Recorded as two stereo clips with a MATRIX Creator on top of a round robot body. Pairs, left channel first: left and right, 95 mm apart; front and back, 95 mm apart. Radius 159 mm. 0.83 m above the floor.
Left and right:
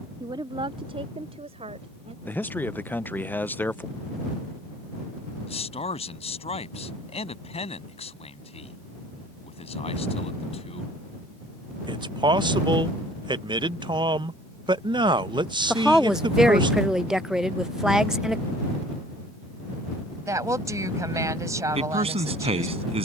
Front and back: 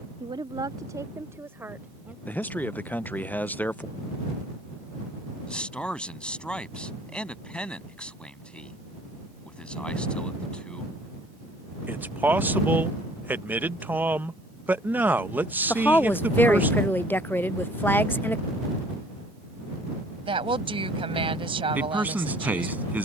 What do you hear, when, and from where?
0.2 s a woman speaking: 140° right; by 2.1 s 105° right
2.2 s a man speaking: 45° left
5.5 s a man speaking: 80° left
11.9 s a man speaking: 110° right
15.7 s a woman speaking: 15° right
20.3 s a woman speaking: 150° right
21.7 s a man speaking: 105° right